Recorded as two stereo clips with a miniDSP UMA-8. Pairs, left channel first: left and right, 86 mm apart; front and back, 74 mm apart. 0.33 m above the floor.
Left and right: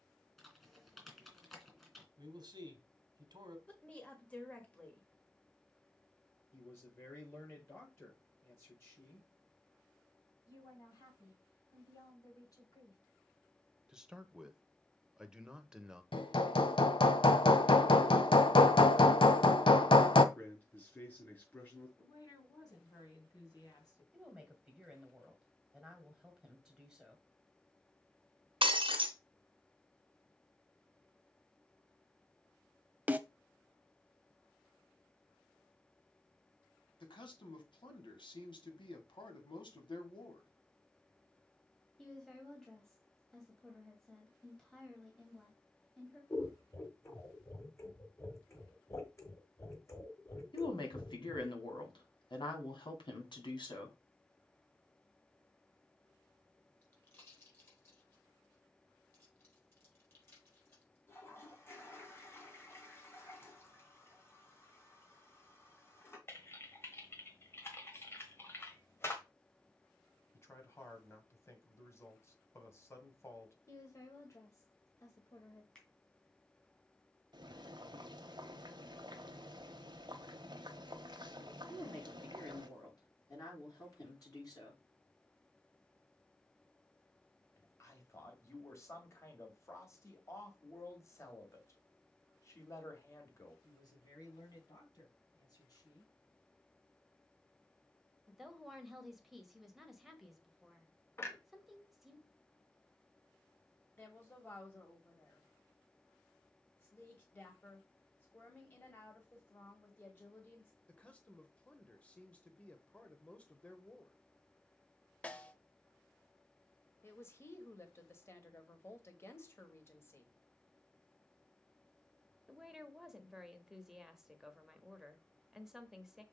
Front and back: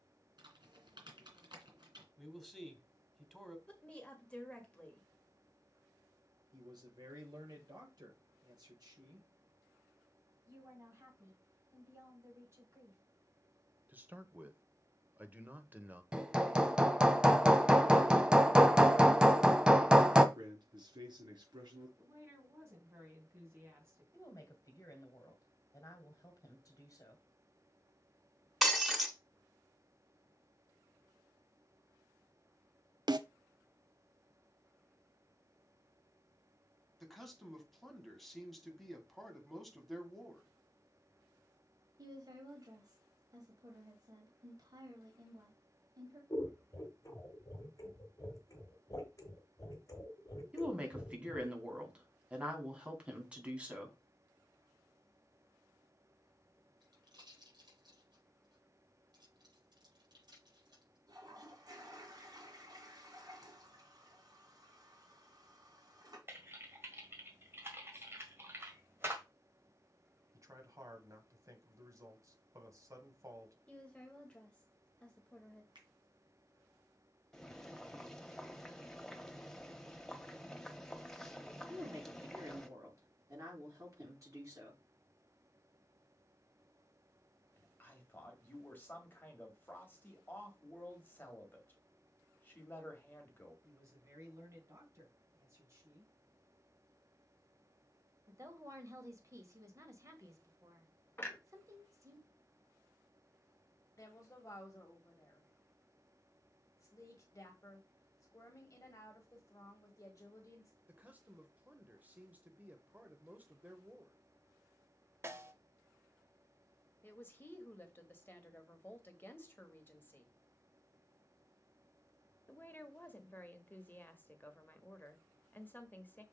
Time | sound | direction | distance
0.4 | typing on a keyboard | 175° left | 2.5 m
2.2 | a man speaking | 95° right | 1.9 m
3.7 | a woman speaking | 45° left | 1.4 m
6.5 | a man speaking | 150° left | 4.5 m
10.5 | a woman speaking | 130° left | 2.5 m
13.9 | a man speaking | 160° right | 0.9 m
16.1 | hammering | 100° left | 0.7 m
20.4 | a man speaking | 155° left | 5 m
22.0 | a woman speaking | 125° left | 3 m
24.1 | a woman speaking | 5° right | 1.5 m
28.6 | breaking glass | 90° right | 1.3 m
33.1 | a snare drum | 160° right | 0.5 m
37.0 | a man speaking | 85° left | 1.9 m
42.0 | a woman speaking | 175° left | 1.7 m
46.3 | scissors | 35° left | 1.9 m
50.5 | a woman speaking | 105° left | 2.5 m
56.8 | a pop | 150° left | 4.5 m
61.1 | a toilet flushing | 150° left | 2 m
66.3 | typing on a keyboard | 135° left | 1.5 m
70.3 | a man speaking | 140° left | 1.9 m
73.7 | a woman speaking | 65° left | 1.4 m
75.8 | a finger snap | 170° left | 3 m
77.3 | boiling | 85° right | 0.9 m
81.7 | a woman speaking | 135° left | 5 m
87.6 | a man speaking | 50° left | 2 m
93.6 | a man speaking | 130° left | 3 m
98.3 | a woman speaking | 175° right | 1.6 m
101.2 | a clunk | 45° left | 1.2 m
104.0 | a woman speaking | 30° left | 1.5 m
110.9 | a man speaking | 145° left | 0.9 m
115.2 | a snare drum | 155° left | 0.7 m
117.0 | a woman speaking | 45° left | 1.2 m
122.5 | a woman speaking | 10° right | 1.0 m